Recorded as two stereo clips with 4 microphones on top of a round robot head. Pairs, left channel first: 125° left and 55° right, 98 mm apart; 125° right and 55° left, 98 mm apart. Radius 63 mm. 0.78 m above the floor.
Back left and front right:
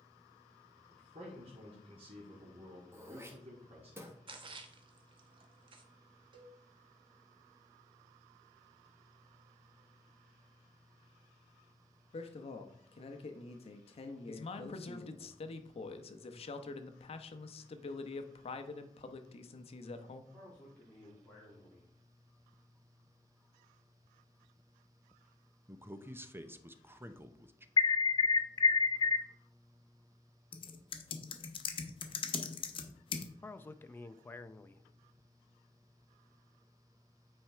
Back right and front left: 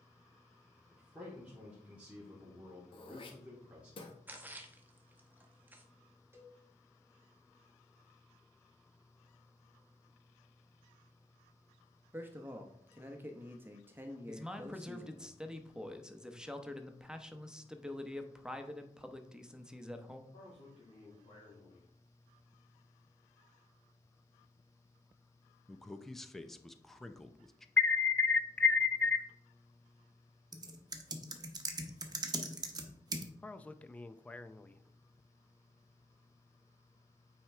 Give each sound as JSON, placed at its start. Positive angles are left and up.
{"t": 0.9, "sound": "a man speaking", "azimuth_deg": -25, "distance_m": 1.8}
{"t": 2.9, "sound": "throat clearing", "azimuth_deg": -115, "distance_m": 1.3}
{"t": 4.3, "sound": "a splash", "azimuth_deg": -20, "distance_m": 0.9}
{"t": 6.3, "sound": "a cowbell", "azimuth_deg": -15, "distance_m": 1.2}
{"t": 12.1, "sound": "a man speaking", "azimuth_deg": 120, "distance_m": 0.8}
{"t": 14.3, "sound": "a man speaking", "azimuth_deg": 135, "distance_m": 0.8}
{"t": 20.3, "sound": "a man speaking", "azimuth_deg": -155, "distance_m": 2.5}
{"t": 25.7, "sound": "a man speaking", "azimuth_deg": -45, "distance_m": 0.6}
{"t": 27.8, "sound": "an alarm", "azimuth_deg": 160, "distance_m": 0.6}
{"t": 30.5, "sound": "typing on a keyboard", "azimuth_deg": 100, "distance_m": 0.9}
{"t": 33.4, "sound": "a man speaking", "azimuth_deg": 170, "distance_m": 0.5}